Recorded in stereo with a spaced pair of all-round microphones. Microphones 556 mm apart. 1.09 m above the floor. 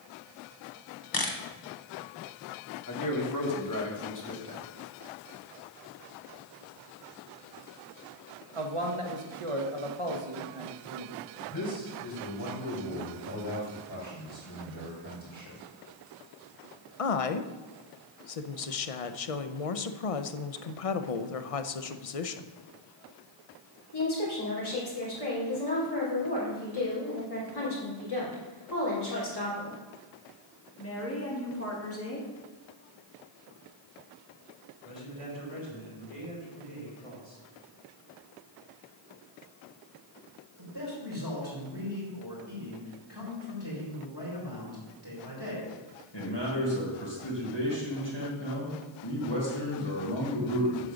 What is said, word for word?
I nearly froze the driving things with that. Of one that is cured of a palsy and this is the one reward held out to Prussians during their apprenticeship. I, said Missus Shadd, showing more surprise than was compatible with her high social position. The inscription over Shakespeare's grave is an offer of reward if you do, and a threat of punishment if you don't. All in choice doggerel. Mary and your partners, eh? Regiment after regiment, brigade after brigade across. The best results in reading or eating come from taking the right amount day by day. In matters of prestigitation, Champ Ellen, we Westerns are among the rulers.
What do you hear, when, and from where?
1.1 s a camera shutter: 40° left (ahead or behind), 1.1 m
2.9 s a man speaking: 35° left (ahead or behind), 2 m
8.6 s a man speaking: 65° right (ahead or behind), 1.4 m
11.5 s a man speaking: 45° left (ahead or behind), 5 m
17.0 s a woman speaking: 80° left, 0.7 m
23.9 s a woman speaking: 45° left (ahead or behind), 3.5 m
30.8 s a woman speaking: 25° left (ahead or behind), 2.5 m
34.8 s a man speaking: 80° right, 4 m
40.6 s a man speaking: 45° right (ahead or behind), 5 m
46.1 s a man speaking: 50° left (ahead or behind), 4 m